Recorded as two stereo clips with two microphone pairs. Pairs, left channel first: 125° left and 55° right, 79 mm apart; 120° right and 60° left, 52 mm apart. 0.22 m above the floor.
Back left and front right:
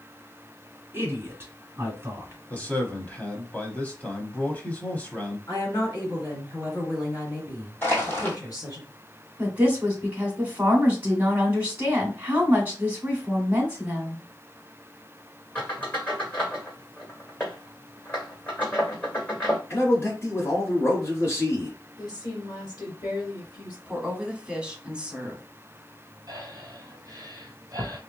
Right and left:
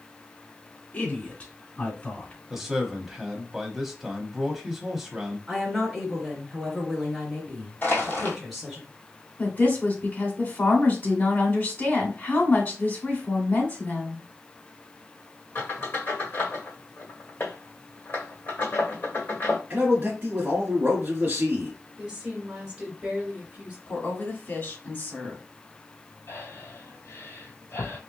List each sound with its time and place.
0.9 s a man speaking: 80° right, 1.8 m
2.5 s a man speaking: 135° left, 1.0 m
5.5 s a woman speaking: 145° left, 2 m
7.8 s crushing: 170° right, 1.9 m
9.4 s a woman speaking: 110° right, 1.5 m
15.6 s a squeak: 165° right, 1.9 m
19.7 s a man speaking: 100° left, 1.2 m
22.0 s a woman speaking: 130° left, 2 m
23.9 s a woman speaking: 125° right, 1.3 m
26.3 s breathing: 95° right, 1.3 m